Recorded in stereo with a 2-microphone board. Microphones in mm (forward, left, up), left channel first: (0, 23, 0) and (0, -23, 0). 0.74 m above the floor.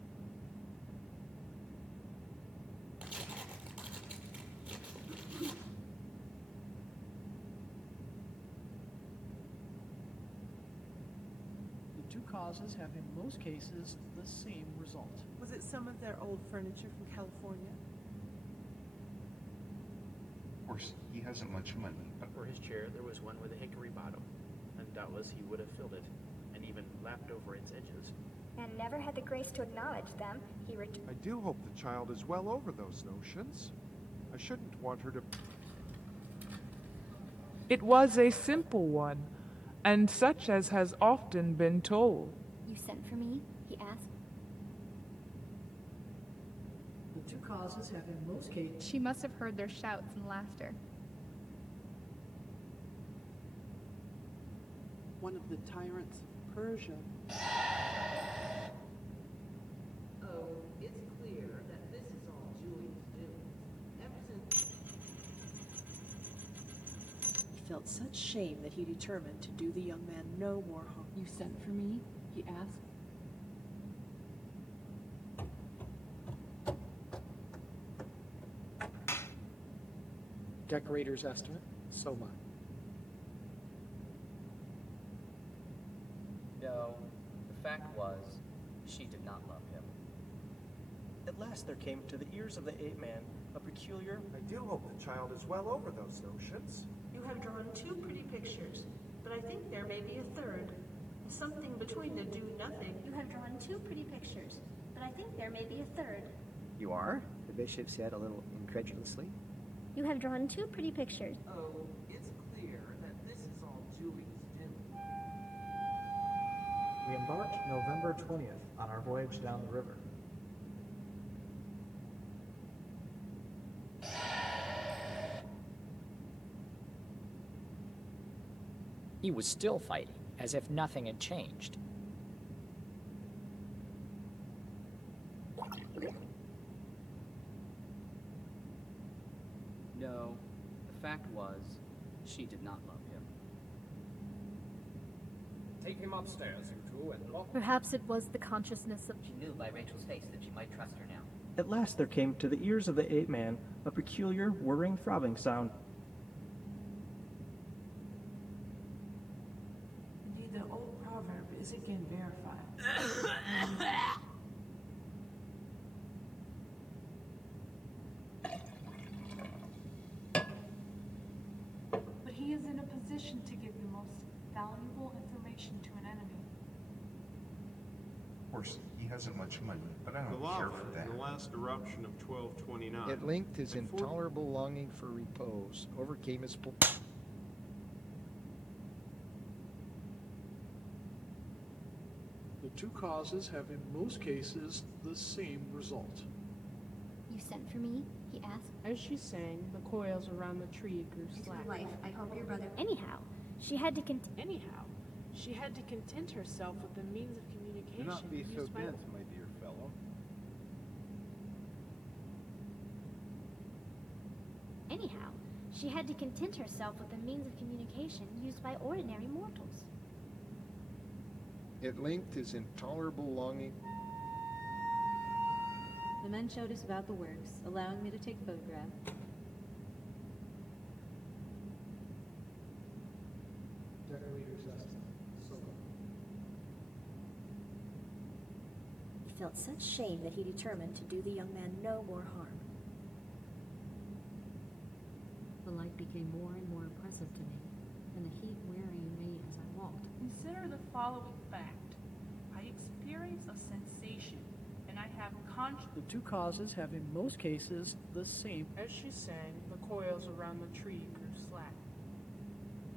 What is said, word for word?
The two causes have in most cases the same result. Was it some of their old furniture from California? Of course, he hasn't much money. For his chair, there was one with a hickory bottom, and doubtless he would have filled it, and even lapped over its edges. And never had the grace to acknowledge them. He ret- I do hope the child is well over those notions. I shouldn't want her to... It was a simple one, and such as has often been told. You sent for me? He asked. The two causes have in most cases... She must have heard their shouts and laughter. One of the tyrants of Persia. Oh, it's clear that this is all Julian's doing. Ever since he felt such shame that he determined to do the young man no more harm. You sent for me? He asked. Decorator's estimate, so much. No, the fact was, she did not love him. At last there came to the ears of the ape-man a peculiar... I do hope the child is well over those notions. You have drawn two pretty pictures, but I think there may be a third. Something between the do-nothing. You have drawn two pretty pictures, but I think there may be a third. You are? The bishop said a little incredulously. You have drawn two pretty pictures. Oh, it's clear that this is all Julie's doing. We embarked November twentieth on our voyage down the river. He was still fighting, as if nothing had changed. No, the fact was, she did not love him. Take him upstairs, you two, and lock... Perhaps it was the consciousness of... She knew by Rachel's face that she might trust her now. At last there came to the ears of the ape-man a peculiar, whirring, throbbing sound. Indeed, the old proverb is again verified. But he is in a position to give the most valuable information to an enemy. Of course, he hasn't much money, but I don't the care for that. The last eruption of twelve twenty-nine. At length, his intolerable longing for repose overcame his... Po- the two causes have, in most cases, the same result. You sent for me? He asked. As she sang, the coils around the tree grew slack. Wife, I hope your brother... Anyhow, she had to cont- Anyhow, she had to content herself with the means of communication. Do not be so dense, my dear fellow. Anyhow, she had to content herself with the means of communication used by ordinary mortals. At length, his intolerable longing... The men showed us about the works, allowing me to take photographs. Decorator's estimate. So he felt such shame that he determined to do the young man no more harm. The light became more and more oppressive to me, and the heat wearying me as I walked. Consider the following fact. I experience a sensation, and I have conscious... The two causes have in most cases the same. As she sang, the coils around the tree grew slack.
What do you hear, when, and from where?
3.0 s tearing paper: 30° right (ahead or behind), 7 m
5.1 s throat clearing: 85° right, 5.5 m
12.0 s a man speaking: 30° left (ahead or behind), 1.4 m
15.4 s a woman speaking: 45° right (ahead or behind), 1.2 m
20.7 s a man speaking: 30° right (ahead or behind), 4 m
22.4 s a man speaking: 45° right (ahead or behind), 1.9 m
28.6 s a woman speaking: 30° left (ahead or behind), 2.5 m
31.1 s a man speaking: 20° right (ahead or behind), 0.6 m
35.3 s tapping: 40° right (ahead or behind), 3.5 m
37.7 s a woman speaking: 20° right (ahead or behind), 0.5 m
42.7 s a woman speaking: 40° right (ahead or behind), 1.2 m
47.1 s a man speaking: 75° right (ahead or behind), 7.5 m
48.8 s a woman speaking: 10° right (ahead or behind), 1.1 m
55.2 s a woman speaking: 25° left (ahead or behind), 1.6 m
57.3 s a shout: 20° right (ahead or behind), 6 m
60.2 s a woman speaking: 25° right (ahead or behind), 6.5 m
64.5 s dishes clattering: 40° right (ahead or behind), 0.7 m
67.5 s a woman speaking: 15° right (ahead or behind), 1.7 m
71.1 s a woman speaking: 5° left (ahead or behind), 2 m
75.4 s running footsteps: 45° left (ahead or behind), 0.9 m; by 79.0 s 5° left (ahead or behind), 3 m
79.1 s dishes clattering: 70° left (ahead or behind), 0.5 m
80.7 s a man speaking: 40° left (ahead or behind), 1.0 m
86.5 s a man speaking: centre (ahead or behind), 3.5 m
91.3 s a man speaking: 5° right (ahead or behind), 3 m
94.3 s a man speaking: 65° right (ahead or behind), 3 m
97.1 s a woman speaking: 50° right (ahead or behind), 7 m
103.0 s a woman speaking: 50° right (ahead or behind), 6.5 m
106.8 s a man speaking: 50° right (ahead or behind), 0.9 m
110.0 s a woman speaking: 40° left (ahead or behind), 0.7 m
111.5 s a woman speaking: 80° right, 6 m
114.9 s a flute: 30° right (ahead or behind), 9 m
117.0 s a man speaking: 65° right (ahead or behind), 2.5 m
124.0 s a shout: 10° right (ahead or behind), 4 m
129.2 s a man speaking: 5° right (ahead or behind), 0.5 m
135.6 s a splash: 80° right, 1.0 m
139.9 s a man speaking: centre (ahead or behind), 1.1 m
145.8 s a man speaking: 75° right (ahead or behind), 3 m
147.5 s a woman speaking: 40° right (ahead or behind), 0.5 m
149.2 s a man speaking: 40° right (ahead or behind), 4.5 m
151.6 s a man speaking: 35° left (ahead or behind), 0.7 m
160.2 s a woman speaking: 75° right (ahead or behind), 6.5 m
162.8 s a cough: 5° left (ahead or behind), 0.9 m
168.4 s a clink: 25° left (ahead or behind), 1.7 m
172.2 s a woman speaking: 15° right (ahead or behind), 5 m
178.5 s a man speaking: 75° right (ahead or behind), 5 m
180.3 s a man speaking: 5° left (ahead or behind), 2 m
183.1 s a man speaking: 20° right (ahead or behind), 0.5 m
186.8 s a clap: 45° right (ahead or behind), 0.5 m
192.6 s a man speaking: 20° right (ahead or behind), 1.9 m
197.3 s a woman speaking: 15° right (ahead or behind), 1.4 m
198.8 s a woman speaking: 10° right (ahead or behind), 1.0 m
201.3 s a woman speaking: 20° right (ahead or behind), 7.5 m
202.8 s a woman speaking: 40° left (ahead or behind), 1.1 m
204.4 s a woman speaking: 20° right (ahead or behind), 2.5 m
208.0 s a man speaking: 35° right (ahead or behind), 1.5 m
214.9 s a woman speaking: 25° right (ahead or behind), 1.9 m
221.8 s a man speaking: 15° left (ahead or behind), 0.9 m
223.8 s a flute: 80° right, 8 m
226.2 s a woman speaking: centre (ahead or behind), 1.5 m
229.1 s a microwave: 50° left (ahead or behind), 1.8 m
234.1 s a man speaking: 35° right (ahead or behind), 8.5 m
239.2 s a woman speaking: 40° right (ahead or behind), 2.5 m
245.7 s a woman speaking: 35° left (ahead or behind), 2.5 m
250.2 s a woman speaking: 30° right (ahead or behind), 3.5 m
255.9 s a man speaking: 40° left (ahead or behind), 0.7 m
258.8 s a woman speaking: 50° right (ahead or behind), 3 m